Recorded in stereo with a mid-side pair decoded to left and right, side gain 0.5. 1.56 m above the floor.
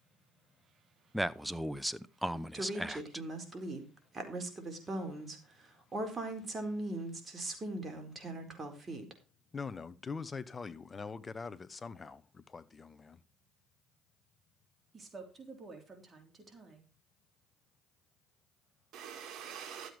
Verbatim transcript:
That was always an ominous act. To reach act. it, he must leap, at risk of his bones, or find some means to swing down ten or twelve feet. No, no, do as I tell you, and I will get out of it somehow, replied the young man. He spoke to the boy from time to time.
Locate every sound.
1.1 s a man speaking: 10° right, 0.7 m
2.5 s a woman speaking: 30° right, 4 m
9.5 s a man speaking: 25° left, 1.1 m
14.9 s a woman speaking: 35° right, 3.5 m
18.9 s breathing: 60° right, 2 m